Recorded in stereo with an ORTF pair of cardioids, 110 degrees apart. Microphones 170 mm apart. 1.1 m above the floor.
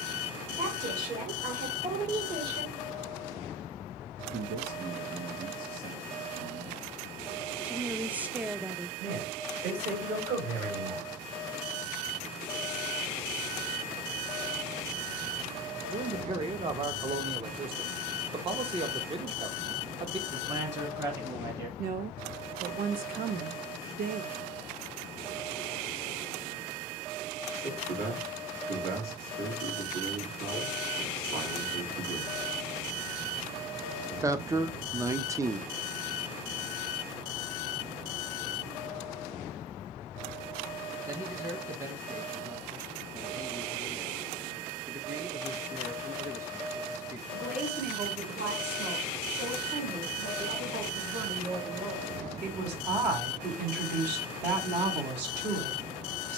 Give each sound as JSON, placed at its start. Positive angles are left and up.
{"t": 0.5, "sound": "a woman speaking", "azimuth_deg": -45, "distance_m": 3.5}
{"t": 4.3, "sound": "a man speaking", "azimuth_deg": -60, "distance_m": 1.0}
{"t": 7.6, "sound": "a woman speaking", "azimuth_deg": -10, "distance_m": 0.6}
{"t": 9.0, "sound": "a man speaking", "azimuth_deg": -60, "distance_m": 3.5}
{"t": 15.9, "sound": "a man speaking", "azimuth_deg": -30, "distance_m": 1.1}
{"t": 20.3, "sound": "a man speaking", "azimuth_deg": -25, "distance_m": 1.9}
{"t": 21.8, "sound": "a woman speaking", "azimuth_deg": -60, "distance_m": 0.9}
{"t": 27.5, "sound": "a man speaking", "azimuth_deg": -65, "distance_m": 3.0}
{"t": 34.2, "sound": "a man speaking", "azimuth_deg": -15, "distance_m": 0.6}
{"t": 41.1, "sound": "a man speaking", "azimuth_deg": -15, "distance_m": 1.4}
{"t": 47.3, "sound": "a woman speaking", "azimuth_deg": -70, "distance_m": 4.0}
{"t": 52.4, "sound": "a woman speaking", "azimuth_deg": -65, "distance_m": 4.0}